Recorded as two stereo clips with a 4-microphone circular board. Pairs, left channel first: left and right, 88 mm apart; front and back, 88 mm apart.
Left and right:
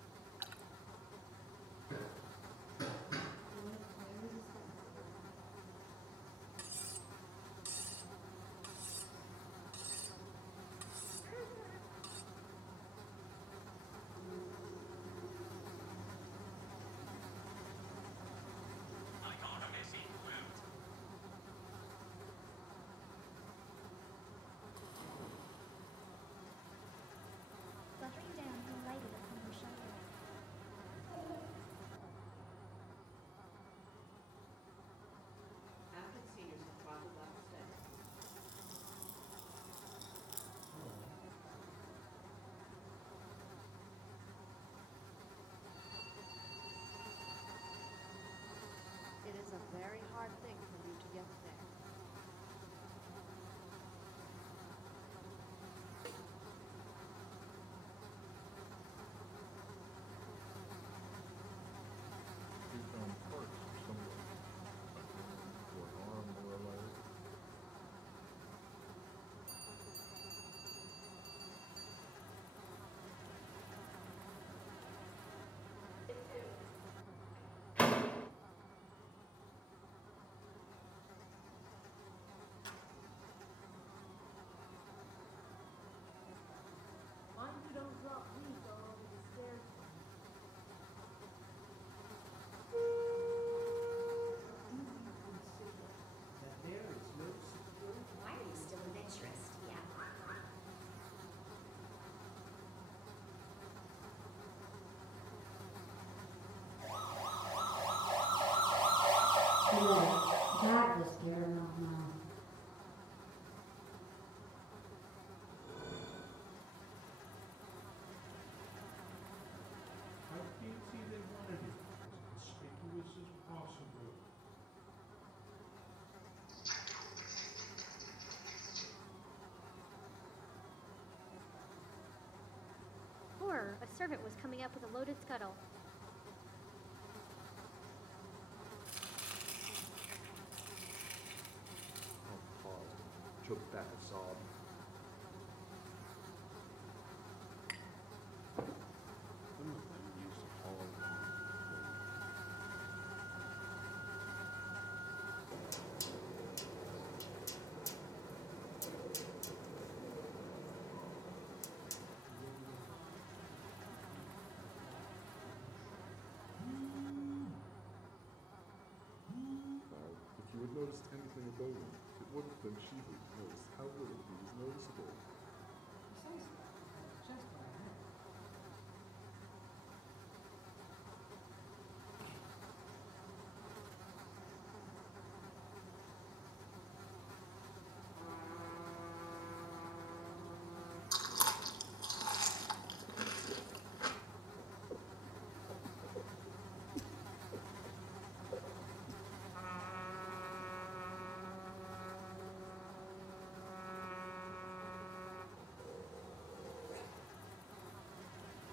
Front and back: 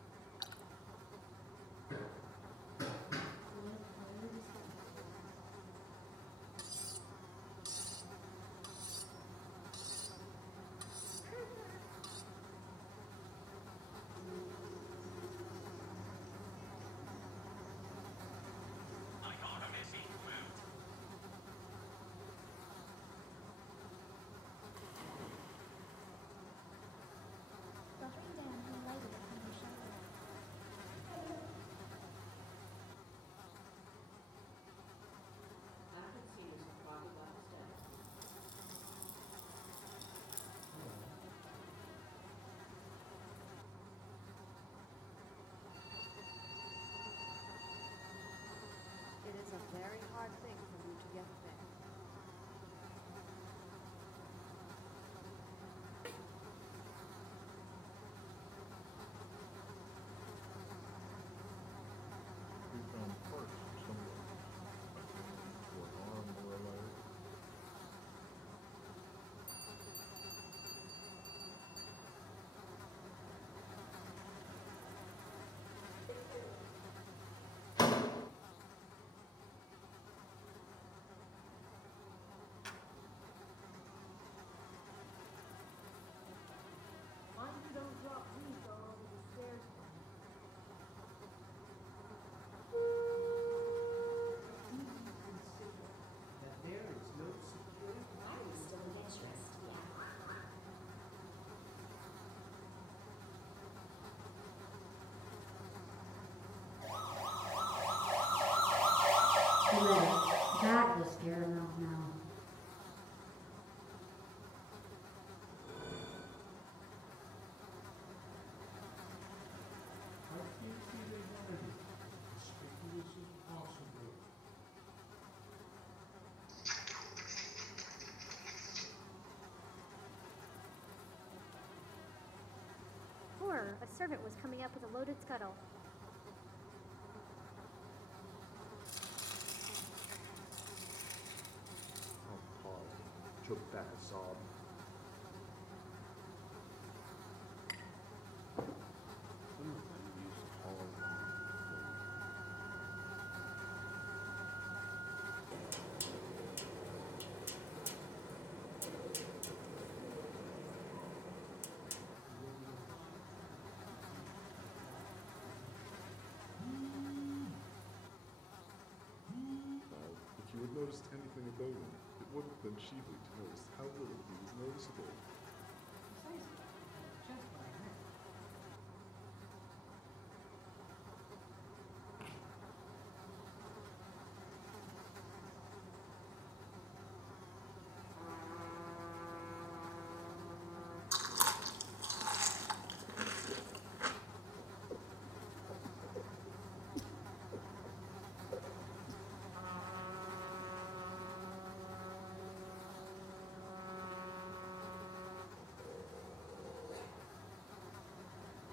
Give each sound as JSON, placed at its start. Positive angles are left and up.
{"t": 0.4, "sound": "a splash", "azimuth_deg": -30, "distance_m": 0.7}
{"t": 1.9, "sound": "hammering", "azimuth_deg": 50, "distance_m": 5.0}
{"t": 3.5, "sound": "a woman speaking", "azimuth_deg": 20, "distance_m": 8.5}
{"t": 6.6, "sound": "cutlery clinking", "azimuth_deg": -150, "distance_m": 0.9}
{"t": 11.2, "sound": "laughter", "azimuth_deg": 55, "distance_m": 1.4}
{"t": 14.2, "sound": "a guitar", "azimuth_deg": 80, "distance_m": 7.5}
{"t": 19.2, "sound": "whispering", "azimuth_deg": 50, "distance_m": 2.0}
{"t": 24.8, "sound": "a splash", "azimuth_deg": 105, "distance_m": 3.0}
{"t": 28.0, "sound": "a woman speaking", "azimuth_deg": -5, "distance_m": 2.0}
{"t": 30.9, "sound": "a child speaking", "azimuth_deg": 105, "distance_m": 3.0}
{"t": 35.9, "sound": "a woman speaking", "azimuth_deg": 10, "distance_m": 7.0}
{"t": 37.7, "sound": "a pop", "azimuth_deg": -15, "distance_m": 4.0}
{"t": 40.7, "sound": "a man speaking", "azimuth_deg": -15, "distance_m": 4.5}
{"t": 45.7, "sound": "a violin", "azimuth_deg": 55, "distance_m": 5.0}
{"t": 49.2, "sound": "a woman speaking", "azimuth_deg": -25, "distance_m": 1.0}
{"t": 56.0, "sound": "a snare drum", "azimuth_deg": -115, "distance_m": 1.3}
{"t": 62.7, "sound": "a man speaking", "azimuth_deg": -30, "distance_m": 1.2}
{"t": 69.5, "sound": "a bell", "azimuth_deg": -10, "distance_m": 4.5}
{"t": 76.1, "sound": "a door slam", "azimuth_deg": 20, "distance_m": 0.9}
{"t": 82.7, "sound": "a clap", "azimuth_deg": 80, "distance_m": 1.9}
{"t": 87.3, "sound": "a woman speaking", "azimuth_deg": 40, "distance_m": 2.0}
{"t": 92.7, "sound": "a flute", "azimuth_deg": -25, "distance_m": 2.0}
{"t": 94.4, "sound": "a man speaking", "azimuth_deg": 50, "distance_m": 7.0}
{"t": 98.2, "sound": "a woman speaking", "azimuth_deg": 0, "distance_m": 6.0}
{"t": 99.9, "sound": "a bird", "azimuth_deg": 30, "distance_m": 6.5}
{"t": 106.8, "sound": "a siren", "azimuth_deg": 40, "distance_m": 4.5}
{"t": 109.7, "sound": "a woman speaking", "azimuth_deg": 95, "distance_m": 6.5}
{"t": 115.5, "sound": "a whoosh", "azimuth_deg": 50, "distance_m": 1.4}
{"t": 120.3, "sound": "a man speaking", "azimuth_deg": 25, "distance_m": 5.0}
{"t": 126.5, "sound": "scissors", "azimuth_deg": 85, "distance_m": 4.5}
{"t": 133.4, "sound": "a woman speaking", "azimuth_deg": 160, "distance_m": 0.8}
{"t": 138.8, "sound": "chopping", "azimuth_deg": -20, "distance_m": 2.0}
{"t": 142.3, "sound": "a man speaking", "azimuth_deg": -40, "distance_m": 1.7}
{"t": 147.7, "sound": "tapping", "azimuth_deg": -30, "distance_m": 1.8}
{"t": 149.6, "sound": "a man speaking", "azimuth_deg": -150, "distance_m": 0.8}
{"t": 151.0, "sound": "a flute", "azimuth_deg": -145, "distance_m": 0.6}
{"t": 155.5, "sound": "knocking", "azimuth_deg": 125, "distance_m": 0.8}
{"t": 162.3, "sound": "a man speaking", "azimuth_deg": 65, "distance_m": 6.0}
{"t": 166.6, "sound": "a phone buzzing", "azimuth_deg": 65, "distance_m": 3.5}
{"t": 169.9, "sound": "a man speaking", "azimuth_deg": -85, "distance_m": 1.0}
{"t": 176.1, "sound": "a man speaking", "azimuth_deg": 70, "distance_m": 3.5}
{"t": 182.2, "sound": "writing", "azimuth_deg": 90, "distance_m": 6.5}
{"t": 188.1, "sound": "a trumpet", "azimuth_deg": 65, "distance_m": 5.0}
{"t": 191.1, "sound": "chewing", "azimuth_deg": 125, "distance_m": 1.1}
{"t": 194.6, "sound": "a whoosh", "azimuth_deg": 40, "distance_m": 2.5}
{"t": 199.5, "sound": "a trumpet", "azimuth_deg": 155, "distance_m": 1.3}
{"t": 205.6, "sound": "keys jangling", "azimuth_deg": 35, "distance_m": 5.5}